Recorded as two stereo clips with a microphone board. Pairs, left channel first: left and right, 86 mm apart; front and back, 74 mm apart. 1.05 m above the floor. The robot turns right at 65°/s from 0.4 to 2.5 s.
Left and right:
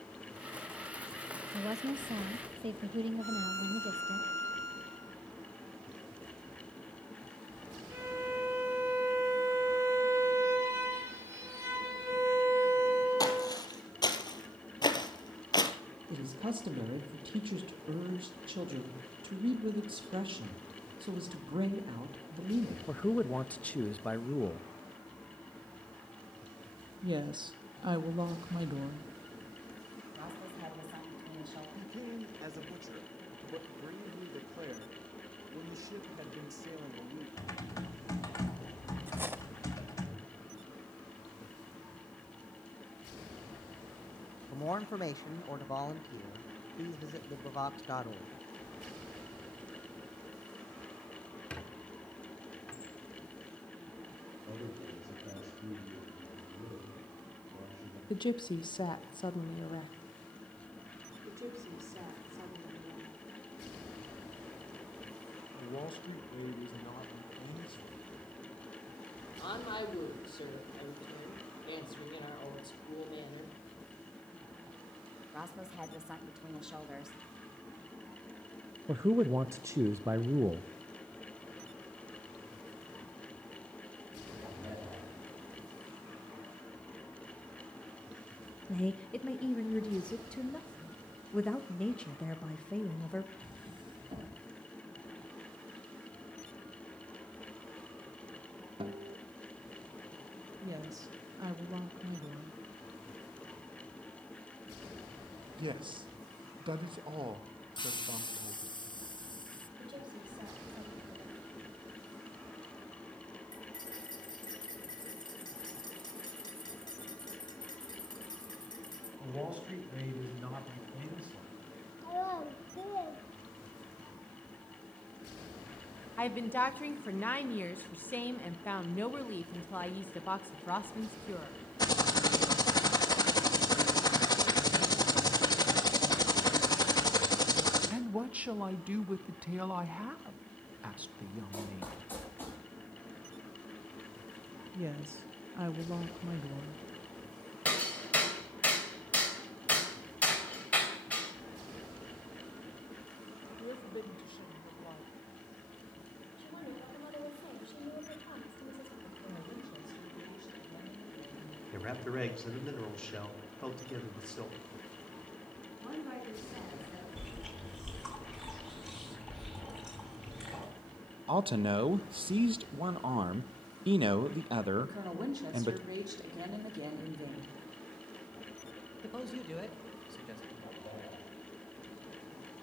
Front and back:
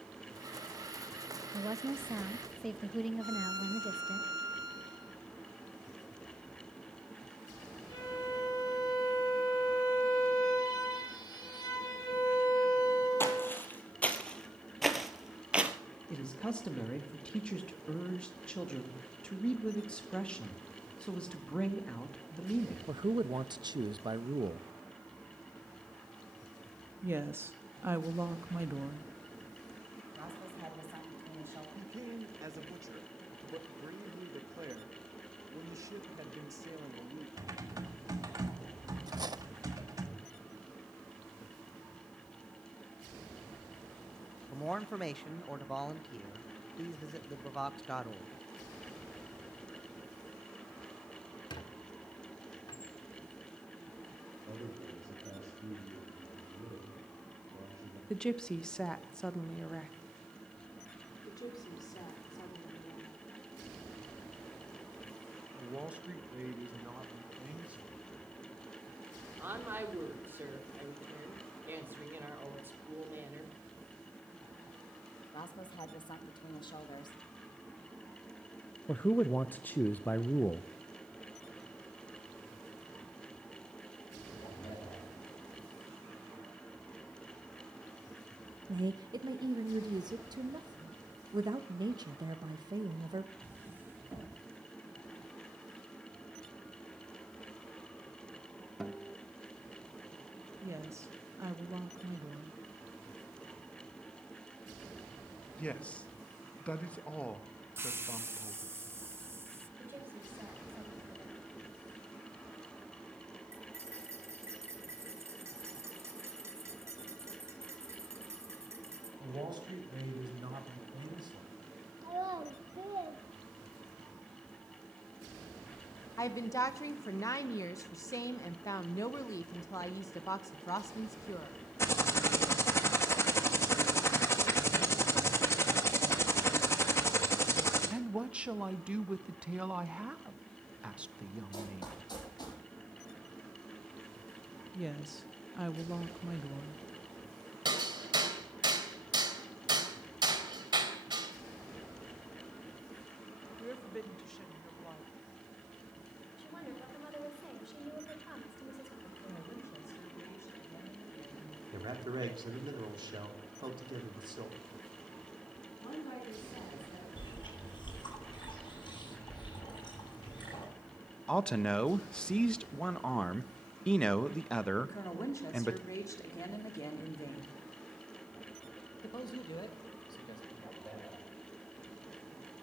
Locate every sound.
1.5 s a woman speaking: 150° right, 0.7 m; by 4.2 s 85° right, 0.7 m
3.2 s a violin: 150° left, 1.7 m
7.9 s a violin: 30° right, 7 m
13.2 s footsteps: 55° left, 2 m; by 15.7 s 110° left, 1.6 m
16.1 s a man speaking: 75° right, 1.7 m
22.9 s a man speaking: 165° left, 0.7 m
27.0 s a woman speaking: 120° right, 1.1 m
30.2 s a woman speaking: 120° right, 5 m
31.8 s a man speaking: 135° right, 1.3 m
37.4 s typing on a keyboard: 140° left, 1.9 m
39.1 s cutlery clinking: 155° right, 0.7 m
44.5 s a man speaking: 80° left, 0.6 m
51.5 s a squeak: 15° left, 1.4 m
54.5 s a man speaking: 140° right, 2.5 m
58.1 s a woman speaking: 75° left, 0.9 m
61.3 s a woman speaking: 35° right, 3 m
65.6 s a man speaking: 105° left, 0.9 m
69.4 s a woman speaking: 120° left, 3 m
75.3 s a woman speaking: 5° right, 1.3 m
78.9 s a man speaking: 55° right, 0.5 m
84.3 s a man speaking: 15° right, 7.5 m
88.7 s a woman speaking: 170° left, 1.1 m
93.4 s a drawer: 115° right, 5.5 m
98.8 s a guitar: 90° right, 1.2 m
100.6 s a woman speaking: 130° right, 1.3 m
105.6 s a man speaking: 70° right, 1.4 m
107.8 s a hiss: 125° left, 0.8 m
109.8 s a woman speaking: 120° right, 4.5 m
113.5 s cutlery clinking: 125° left, 2.5 m
119.2 s a man speaking: 165° right, 4.5 m
122.0 s a child speaking: 150° left, 1.0 m
126.2 s a woman speaking: 25° left, 0.9 m
131.8 s typing on a keyboard: 50° left, 1.8 m
137.9 s a woman speaking: 130° right, 0.7 m
141.5 s running footsteps: 20° left, 8 m; by 142.6 s 25° left, 7.5 m
144.7 s a woman speaking: 85° right, 0.7 m
147.7 s hammering: 165° left, 3.5 m
153.6 s a woman speaking: 80° left, 1.5 m
156.4 s a woman speaking: 95° left, 4.5 m
159.0 s a woman speaking: 55° left, 5 m
161.7 s a man speaking: 170° left, 3 m
165.8 s a woman speaking: 10° right, 8.5 m
167.2 s chewing: 5° right, 10 m
171.3 s a man speaking: 80° right, 0.7 m
174.8 s a woman speaking: 45° right, 2.5 m
179.0 s a man speaking: 5° left, 1.7 m
180.5 s a man speaking: 75° left, 5.5 m